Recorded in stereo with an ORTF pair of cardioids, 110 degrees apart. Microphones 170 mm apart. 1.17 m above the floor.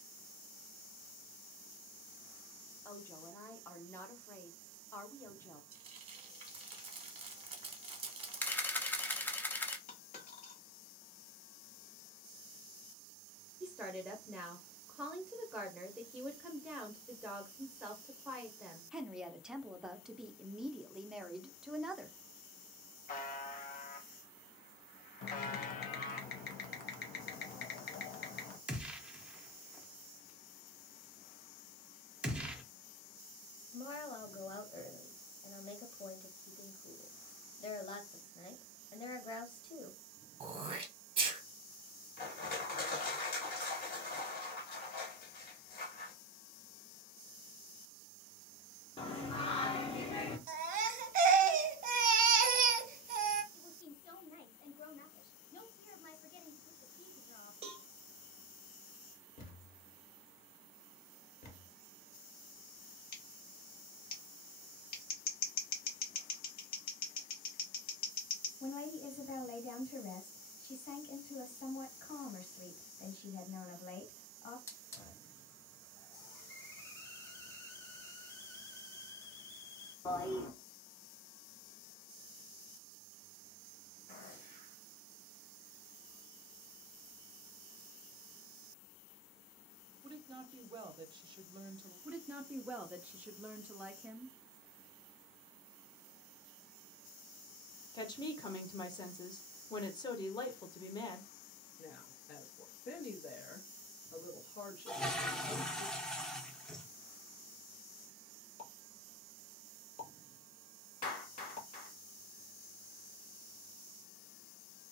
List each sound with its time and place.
2.9 s a woman speaking: 15° left, 0.9 m
5.7 s frying: 35° right, 0.9 m
8.4 s a camera shutter: 10° left, 0.5 m
9.9 s a dropped coin: 45° left, 1.3 m
13.6 s a woman speaking: 5° right, 0.9 m
18.9 s a woman speaking: 5° right, 0.6 m
23.1 s a buzzer: 50° left, 0.7 m
25.2 s typing on a keyboard: 65° left, 0.8 m
28.7 s a gunshot: 5° right, 0.7 m
33.7 s a woman speaking: 30° left, 1.1 m
40.4 s throat clearing: 30° right, 0.9 m
42.2 s crushing: 60° left, 1.5 m
49.0 s singing: 35° left, 0.8 m
50.5 s a baby crying: 55° right, 0.6 m
53.5 s a woman speaking: 55° left, 1.6 m
57.6 s a cowbell: 35° right, 0.7 m
59.4 s a thud: 60° left, 1.4 m
63.1 s scissors: 65° left, 1.2 m
68.6 s a woman speaking: 55° left, 1.6 m
74.7 s a hiss: 15° left, 1.0 m
80.0 s a toilet flushing: 20° left, 0.9 m
84.1 s a gunshot: 55° left, 1.5 m
90.0 s a woman speaking: 30° right, 0.8 m
92.0 s a woman speaking: 10° right, 0.5 m
97.9 s a woman speaking: 25° left, 0.9 m
101.8 s a woman speaking: 65° left, 0.9 m
104.9 s a toilet flushing: 5° left, 0.8 m
108.6 s a pop: 40° left, 1.1 m
111.0 s a clap: 50° left, 1.6 m